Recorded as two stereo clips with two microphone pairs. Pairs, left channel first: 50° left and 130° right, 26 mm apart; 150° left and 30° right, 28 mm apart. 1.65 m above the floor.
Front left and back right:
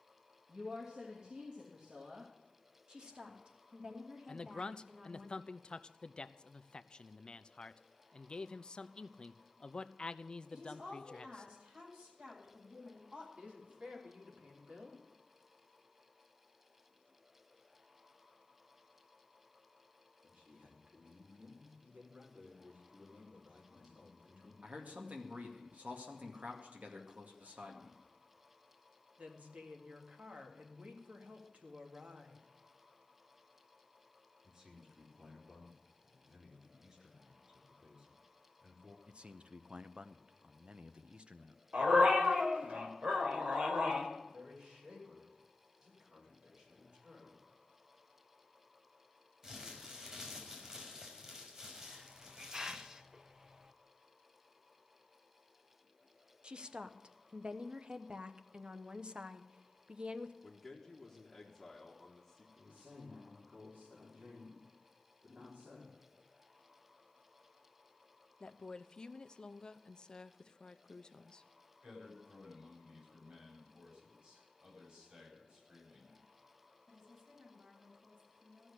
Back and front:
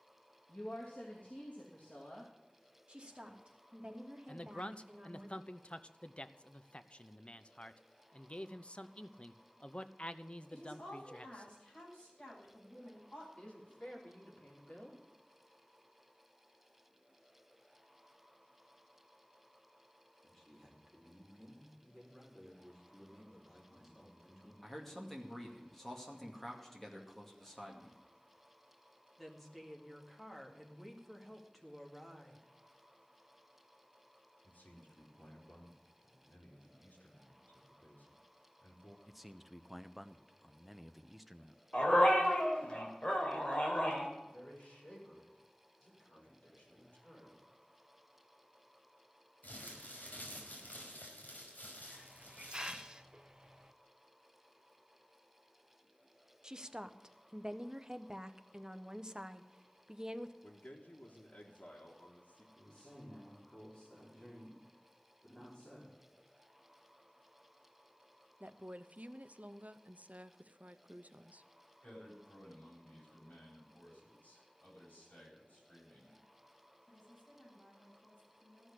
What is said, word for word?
You are seventeen, said Priscilla. She stopped, and bending her head And the grunt and the thumping touched the depths of affection in the man's heart, and gave him some inkling of what agonies the dumb creature had suffered. How stout a woman ought. It isn't fair for you to pay the bill. She had even rather wish to remember like myself. I heard something breathing, saw something crouched together close beside me. Then stay in your car and wait for help to arrive. It seems to be quite abundant on many of the eastern mountains of the basin. And for it seems to be quite abundant on many of the eastern mountains. Very shaper. It's a contradiction in turn. She stopped, and bending her head back and on one side, began with... When Genji was in exile on the sea... He was saying now, of course, that I'm dreaming, but not so. Let boil a few minutes longer and serve with fried croutons. Gathered growing among these were men and horses. Others staggered, screaming.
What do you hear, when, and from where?
0.5 s a woman speaking: 175° right, 3 m
2.9 s a woman speaking: 80° right, 3 m
4.3 s a man speaking: 105° left, 0.7 m
10.5 s a woman speaking: 155° right, 8 m
13.4 s a woman speaking: 150° right, 4 m
20.2 s a man speaking: 115° right, 4.5 m
24.6 s a man speaking: 125° right, 2.5 m
29.2 s a woman speaking: 115° right, 2.5 m
34.4 s a man speaking: 165° left, 4.5 m
39.1 s a man speaking: 105° right, 0.8 m
41.7 s a dog barking: 150° right, 3.5 m
44.2 s a man speaking: 160° right, 7 m
49.4 s crumpling: 170° left, 4 m
51.8 s a hiss: 75° right, 0.8 m
56.4 s a woman speaking: 85° right, 0.8 m
60.4 s a man speaking: 150° left, 1.7 m
62.5 s a man speaking: 155° right, 5 m
68.4 s a woman speaking: 5° right, 0.7 m
71.8 s a man speaking: 170° right, 8.5 m
76.9 s a woman speaking: 155° right, 9 m